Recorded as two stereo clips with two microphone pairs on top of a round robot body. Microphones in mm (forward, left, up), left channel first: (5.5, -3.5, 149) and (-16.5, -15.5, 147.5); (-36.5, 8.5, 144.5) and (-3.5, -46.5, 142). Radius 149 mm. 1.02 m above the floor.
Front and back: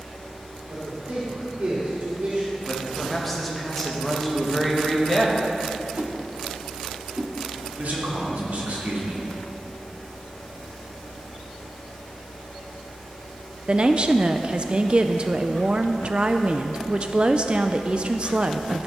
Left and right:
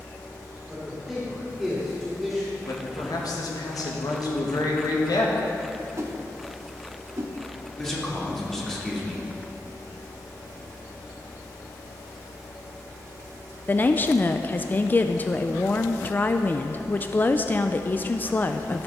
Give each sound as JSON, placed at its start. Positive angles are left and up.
{"t": 0.7, "sound": "a man speaking", "azimuth_deg": -160, "distance_m": 3.0}
{"t": 2.7, "sound": "a man speaking", "azimuth_deg": 110, "distance_m": 2.0}
{"t": 6.0, "sound": "a whoosh", "azimuth_deg": -100, "distance_m": 1.0}
{"t": 7.8, "sound": "a man speaking", "azimuth_deg": -155, "distance_m": 3.0}
{"t": 13.7, "sound": "a woman speaking", "azimuth_deg": 180, "distance_m": 0.6}